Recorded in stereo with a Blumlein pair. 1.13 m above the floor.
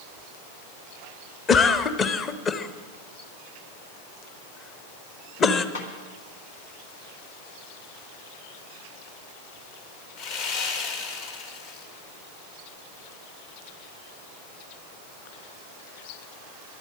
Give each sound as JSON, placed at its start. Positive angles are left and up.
{"t": 1.5, "sound": "a cough", "azimuth_deg": 20, "distance_m": 1.0}
{"t": 5.8, "sound": "a snare drum", "azimuth_deg": 65, "distance_m": 2.0}
{"t": 10.2, "sound": "sawing", "azimuth_deg": 45, "distance_m": 1.9}